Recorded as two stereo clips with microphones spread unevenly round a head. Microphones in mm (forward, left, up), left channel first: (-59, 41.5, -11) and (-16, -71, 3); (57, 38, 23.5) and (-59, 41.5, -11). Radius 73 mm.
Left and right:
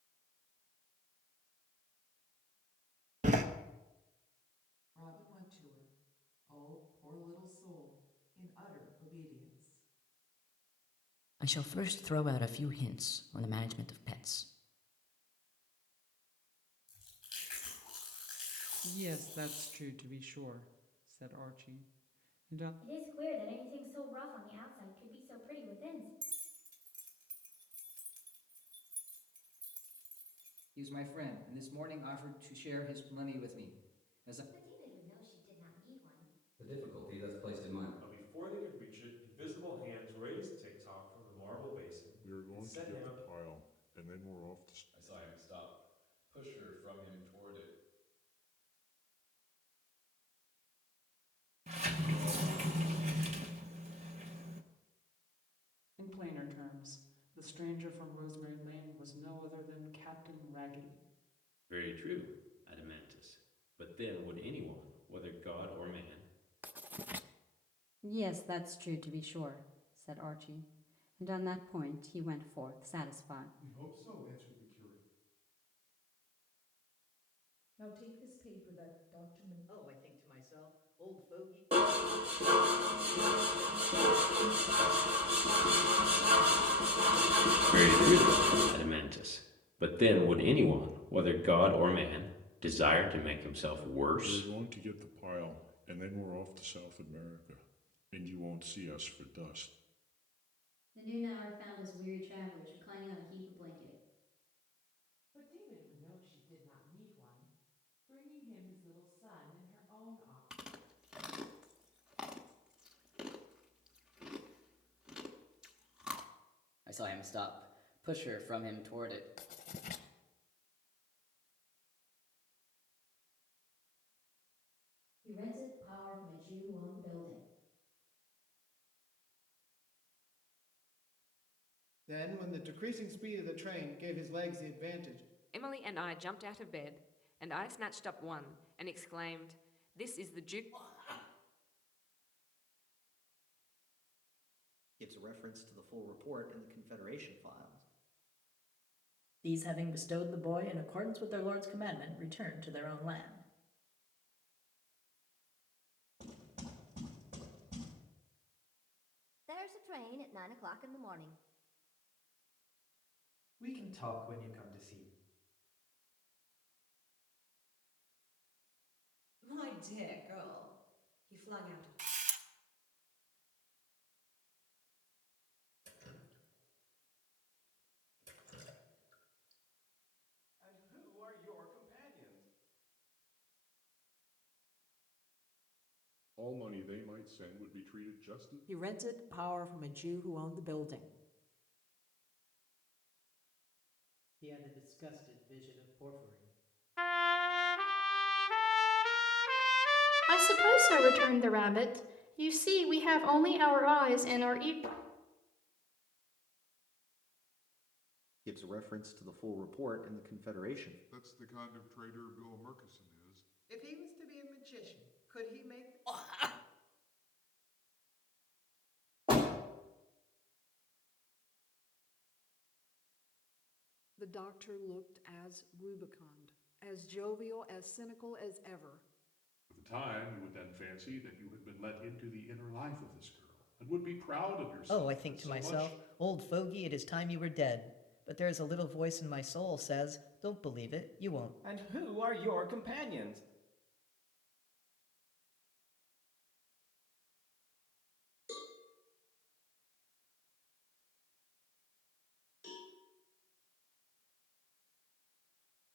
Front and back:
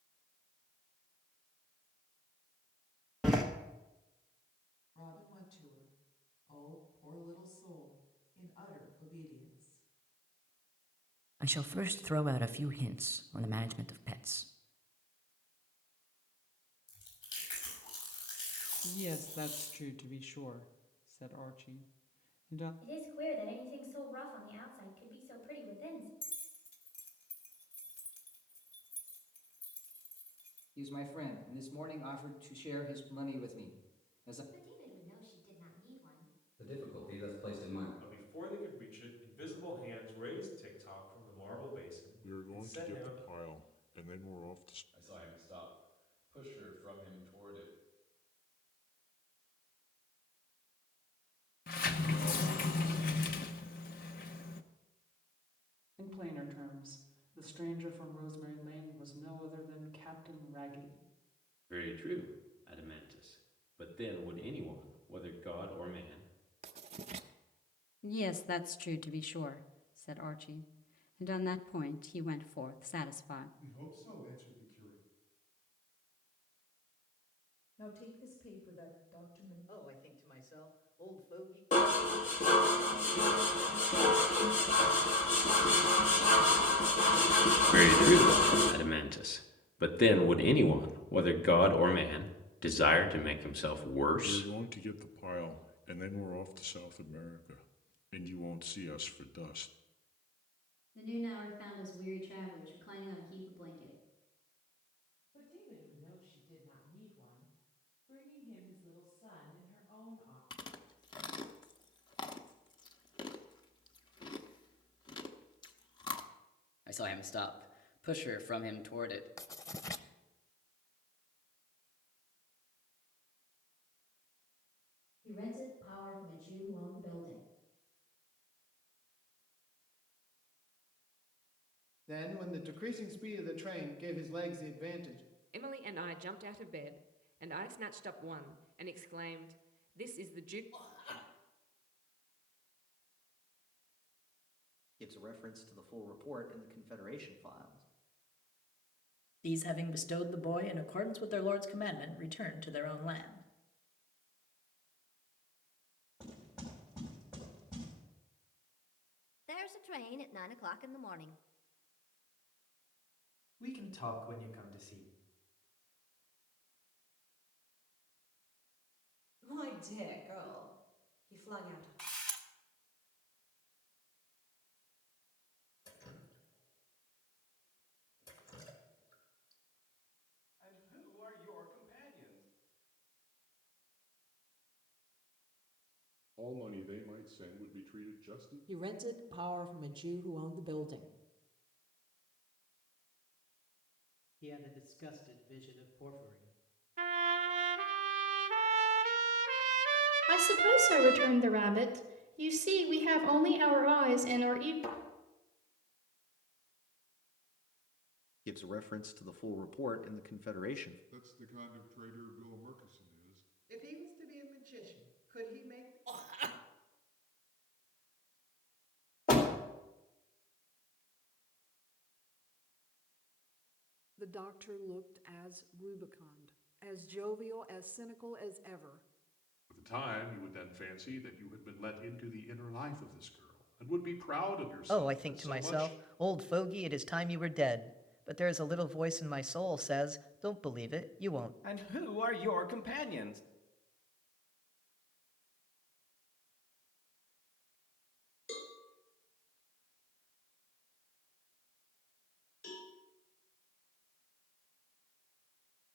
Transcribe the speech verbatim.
Robin went to her, oh, poor little soul, in utter obedience. I shall first throw out a few hints on the management of pets. Yes, that's true, to be sure, said Archie. And uh, It is queer that anything so rough on the outside could be so pretty within. He's my friend, and this morning offered to share his money with me. As a But Dina, you know she did not need one. The difficulty that's placed in my But before they could reach it, invisible hands raised TikTok from the marble basin We are and going to set get the him. pile, and then we're off to. I saw him stop, push her from him toward it. In plainer terms, the stranger from Rosemary Lane was no other than Captain Raggedy. Very true, Adamantus. But then would anyone, whether god or man... Yes, that's true, to be sure, said Archie. And on that point he went forth satisfied. We hope so, answered the curate. Now take this paper that Doctor Min- Oh, I think to myself, old fogey. Very true, Adamantus. But then would anyone, whether god or man, desire to make himself worse? We're going to get the pile, and then we're off to South America, and you won't see us for dust. The noon hour found us weary travelers reclining on a heap of blanket. But Dina, you know she did not need one, bringing him his little son in her own arms. I saw him stop, push her from him toward it. He rented power from a June-owned building. Then, when the decreasing speed of the train gave his legs the advantage, Emily and I jumped out of bed, and I snatched up one and exclaimed, "This is the Duke." Gives a reference to the full report in the Confederation files. These, having bestowed the boy in accordance with their lord's commandment, returned to their own land. There's a train at nine o'clock in the morning. We can talk when you come to see. My dear girl, he flung out. And who are your companions? All money they might send would be treated just as... He rented power from a Jew who owned the building. He had a disgusted vision of Porphyry. I suppose so, returned the rabbit. You see, we have only our eyes and our ears. Gives a reference to the full report in the Confederation. That's the kind of traitor Bill Murkison is. If he was to be a magician, could he make... The doctor looked as rubicund, as jovial, as cynical as ever. At the time, you would then fancy that you had been let into the inner life of this girl, and would be proud of yourself. Oh, I think to so myself, much... old fogey, it is time you were dead. But there is a little voice in my soul says, don't believe it, you won't. And who are your companions?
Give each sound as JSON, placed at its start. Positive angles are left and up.
{"t": 3.2, "sound": "a door slam", "azimuth_deg": -90, "distance_m": 1.1}
{"t": 5.0, "sound": "a woman speaking", "azimuth_deg": 20, "distance_m": 7.5}
{"t": 11.4, "sound": "a man speaking", "azimuth_deg": 140, "distance_m": 0.7}
{"t": 16.9, "sound": "chewing", "azimuth_deg": 15, "distance_m": 6.0}
{"t": 18.8, "sound": "a woman speaking", "azimuth_deg": -50, "distance_m": 0.7}
{"t": 22.8, "sound": "a woman speaking", "azimuth_deg": 10, "distance_m": 5.5}
{"t": 26.2, "sound": "keys jangling", "azimuth_deg": -50, "distance_m": 1.7}
{"t": 30.8, "sound": "a man speaking", "azimuth_deg": -60, "distance_m": 2.0}
{"t": 34.5, "sound": "a woman speaking", "azimuth_deg": -15, "distance_m": 8.5}
{"t": 36.6, "sound": "a man speaking", "azimuth_deg": 0, "distance_m": 4.0}
{"t": 38.0, "sound": "a man speaking", "azimuth_deg": -10, "distance_m": 6.5}
{"t": 42.2, "sound": "a man speaking", "azimuth_deg": 40, "distance_m": 0.7}
{"t": 44.9, "sound": "a man speaking", "azimuth_deg": -95, "distance_m": 4.0}
{"t": 51.7, "sound": "a sliding door", "azimuth_deg": -20, "distance_m": 0.8}
{"t": 56.0, "sound": "a woman speaking", "azimuth_deg": -85, "distance_m": 3.5}
{"t": 61.7, "sound": "a man speaking", "azimuth_deg": -90, "distance_m": 2.5}
{"t": 66.6, "sound": "writing", "azimuth_deg": -135, "distance_m": 0.5}
{"t": 68.0, "sound": "a woman speaking", "azimuth_deg": 5, "distance_m": 0.7}
{"t": 73.6, "sound": "a man speaking", "azimuth_deg": 5, "distance_m": 8.0}
{"t": 77.8, "sound": "a woman speaking", "azimuth_deg": 20, "distance_m": 2.0}
{"t": 79.7, "sound": "a man speaking", "azimuth_deg": 5, "distance_m": 3.5}
{"t": 81.7, "sound": "dishes clattering", "azimuth_deg": -25, "distance_m": 1.2}
{"t": 87.7, "sound": "a man speaking", "azimuth_deg": -20, "distance_m": 1.3}
{"t": 94.2, "sound": "a man speaking", "azimuth_deg": -25, "distance_m": 0.9}
{"t": 101.0, "sound": "a woman speaking", "azimuth_deg": -30, "distance_m": 2.5}
{"t": 105.3, "sound": "a woman speaking", "azimuth_deg": 30, "distance_m": 8.0}
{"t": 110.5, "sound": "chewing", "azimuth_deg": 10, "distance_m": 0.8}
{"t": 116.9, "sound": "a man speaking", "azimuth_deg": 0, "distance_m": 0.9}
{"t": 119.4, "sound": "writing", "azimuth_deg": 65, "distance_m": 0.7}
{"t": 125.2, "sound": "a woman speaking", "azimuth_deg": 0, "distance_m": 7.5}
{"t": 132.1, "sound": "a man speaking", "azimuth_deg": -95, "distance_m": 2.0}
{"t": 135.5, "sound": "a woman speaking", "azimuth_deg": -160, "distance_m": 0.8}
{"t": 140.7, "sound": "a man speaking", "azimuth_deg": 30, "distance_m": 5.0}
{"t": 145.0, "sound": "a man speaking", "azimuth_deg": -95, "distance_m": 1.6}
{"t": 149.4, "sound": "a man speaking", "azimuth_deg": 5, "distance_m": 1.2}
{"t": 156.2, "sound": "knocking", "azimuth_deg": -90, "distance_m": 5.5}
{"t": 159.5, "sound": "a woman speaking", "azimuth_deg": 0, "distance_m": 0.6}
{"t": 163.6, "sound": "a man speaking", "azimuth_deg": 25, "distance_m": 3.5}
{"t": 169.4, "sound": "a woman speaking", "azimuth_deg": -55, "distance_m": 4.0}
{"t": 172.0, "sound": "a camera shutter", "azimuth_deg": -85, "distance_m": 0.7}
{"t": 175.8, "sound": "dripping", "azimuth_deg": -55, "distance_m": 1.9}
{"t": 180.6, "sound": "a man speaking", "azimuth_deg": -10, "distance_m": 8.5}
{"t": 186.4, "sound": "a man speaking", "azimuth_deg": -120, "distance_m": 0.9}
{"t": 188.7, "sound": "a woman speaking", "azimuth_deg": -145, "distance_m": 1.0}
{"t": 194.4, "sound": "a man speaking", "azimuth_deg": 10, "distance_m": 1.4}
{"t": 197.0, "sound": "a trumpet", "azimuth_deg": -160, "distance_m": 0.8}
{"t": 200.3, "sound": "a woman speaking", "azimuth_deg": -150, "distance_m": 1.6}
{"t": 204.8, "sound": "a thud", "azimuth_deg": -25, "distance_m": 5.5}
{"t": 208.5, "sound": "a man speaking", "azimuth_deg": 5, "distance_m": 0.6}
{"t": 211.1, "sound": "a man speaking", "azimuth_deg": -160, "distance_m": 1.9}
{"t": 213.7, "sound": "a woman speaking", "azimuth_deg": -160, "distance_m": 3.0}
{"t": 216.1, "sound": "a man speaking", "azimuth_deg": -155, "distance_m": 0.9}
{"t": 219.3, "sound": "a door slam", "azimuth_deg": -10, "distance_m": 3.0}
{"t": 224.2, "sound": "a woman speaking", "azimuth_deg": 165, "distance_m": 0.6}
{"t": 229.7, "sound": "a man speaking", "azimuth_deg": -15, "distance_m": 2.5}
{"t": 234.9, "sound": "a man speaking", "azimuth_deg": 110, "distance_m": 0.6}
{"t": 241.6, "sound": "a man speaking", "azimuth_deg": -10, "distance_m": 1.1}
{"t": 248.5, "sound": "a cowbell", "azimuth_deg": 0, "distance_m": 3.5}
{"t": 252.6, "sound": "a cowbell", "azimuth_deg": 5, "distance_m": 4.0}